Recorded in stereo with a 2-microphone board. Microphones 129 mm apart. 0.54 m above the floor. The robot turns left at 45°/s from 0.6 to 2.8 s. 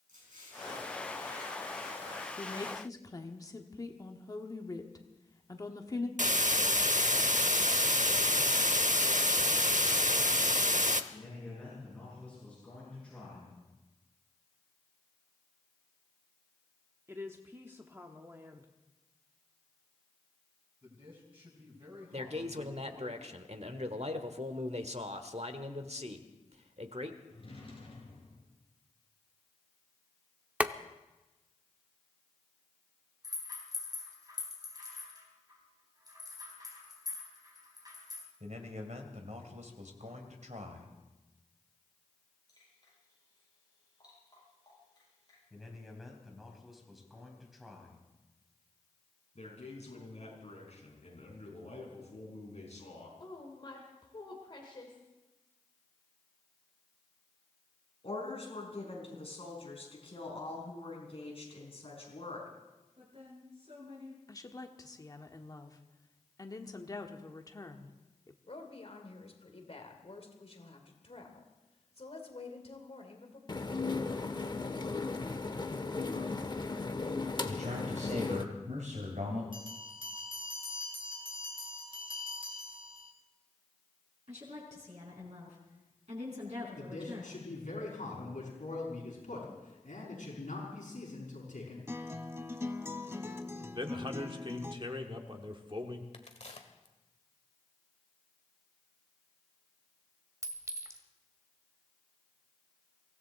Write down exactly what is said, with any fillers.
He makes his claim simply on Holy Writ and on the feeling... In any event, the Nautilus was going to try. It is peace upon the land. The dish should be very Their gaze went in that direction, and under the light of a full moon they saw, sliding into the sea, a great... In any event, the Nautilus was going to try. In any event, the Nautilus was going to try. Their gaze went in that direction, and under the light of a full moon they saw... Oh, my poor precious! Orders were given to the soldiers to kill all who were engaged in such work. But then, so many... I should like to see Emma in love, and in some doubt of a return. The road beyond here is pretty bad. Worst, we shall have to travel. So let's wait until morning before... Charmed Saber, Mercer, Donald. I should like to see Anna in love, and in some doubt of the return. The dish should be very hot on which broiled meat is put, and it should not be seasoned till taken. Then the hunters came tearing up on their foaming...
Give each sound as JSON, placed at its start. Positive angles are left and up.
{"t": 0.1, "sound": "an explosion", "side_deg": -80, "distance_m": 5.5}
{"t": 2.4, "sound": "a woman speaking", "side_deg": 30, "distance_m": 1.3}
{"t": 6.2, "sound": "a hiss", "side_deg": -75, "distance_m": 0.7}
{"t": 11.1, "sound": "a man speaking", "side_deg": 10, "distance_m": 8.0}
{"t": 17.1, "sound": "a woman speaking", "side_deg": -20, "distance_m": 1.0}
{"t": 20.8, "sound": "a man speaking", "side_deg": -45, "distance_m": 4.5}
{"t": 22.1, "sound": "a man speaking", "side_deg": -55, "distance_m": 1.3}
{"t": 27.3, "sound": "a drawer", "side_deg": 45, "distance_m": 5.0}
{"t": 30.6, "sound": "boiling", "side_deg": -10, "distance_m": 0.6}
{"t": 33.2, "sound": "a rattle", "side_deg": -30, "distance_m": 4.5}
{"t": 38.4, "sound": "a man speaking", "side_deg": -65, "distance_m": 2.5}
{"t": 42.5, "sound": "dripping", "side_deg": 30, "distance_m": 10.0}
{"t": 45.5, "sound": "a man speaking", "side_deg": 0, "distance_m": 3.5}
{"t": 49.4, "sound": "a man speaking", "side_deg": 60, "distance_m": 5.0}
{"t": 53.2, "sound": "a woman speaking", "side_deg": 40, "distance_m": 1.9}
{"t": 58.0, "sound": "a woman speaking", "side_deg": 50, "distance_m": 5.0}
{"t": 63.0, "sound": "a woman speaking", "side_deg": -50, "distance_m": 7.5}
{"t": 64.3, "sound": "a woman speaking", "side_deg": 30, "distance_m": 1.2}
{"t": 68.5, "sound": "a woman speaking", "side_deg": 50, "distance_m": 2.5}
{"t": 73.5, "sound": "dishes clattering", "side_deg": 35, "distance_m": 0.9}
{"t": 77.5, "sound": "a man speaking", "side_deg": -75, "distance_m": 2.5}
{"t": 79.5, "sound": "a bell", "side_deg": -40, "distance_m": 2.5}
{"t": 84.3, "sound": "a woman speaking", "side_deg": -60, "distance_m": 5.0}
{"t": 86.8, "sound": "a man speaking", "side_deg": 80, "distance_m": 5.5}
{"t": 91.9, "sound": "a guitar", "side_deg": -20, "distance_m": 0.9}
{"t": 93.8, "sound": "a man speaking", "side_deg": -40, "distance_m": 1.5}
{"t": 96.1, "sound": "a crack", "side_deg": 55, "distance_m": 1.5}
{"t": 100.4, "sound": "a clink", "side_deg": -25, "distance_m": 1.5}